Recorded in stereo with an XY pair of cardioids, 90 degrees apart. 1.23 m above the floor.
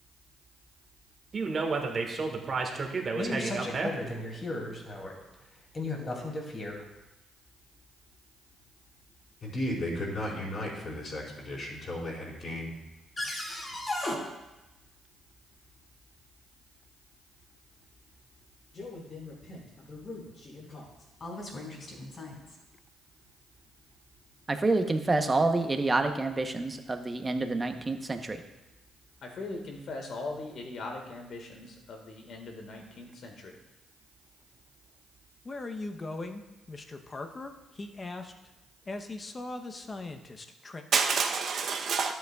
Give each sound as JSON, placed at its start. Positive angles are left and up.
{"t": 1.3, "sound": "a man speaking", "azimuth_deg": -45, "distance_m": 1.6}
{"t": 3.1, "sound": "a man speaking", "azimuth_deg": 35, "distance_m": 2.5}
{"t": 9.4, "sound": "a man speaking", "azimuth_deg": 50, "distance_m": 4.5}
{"t": 13.2, "sound": "a cupboard door", "azimuth_deg": 35, "distance_m": 2.0}
{"t": 18.7, "sound": "a man speaking", "azimuth_deg": 50, "distance_m": 3.5}
{"t": 21.2, "sound": "a woman speaking", "azimuth_deg": 45, "distance_m": 4.5}
{"t": 24.5, "sound": "a man speaking", "azimuth_deg": -20, "distance_m": 0.8}
{"t": 29.2, "sound": "a man speaking", "azimuth_deg": 70, "distance_m": 1.6}
{"t": 35.5, "sound": "a man speaking", "azimuth_deg": 35, "distance_m": 0.8}
{"t": 40.9, "sound": "crushing", "azimuth_deg": -55, "distance_m": 0.8}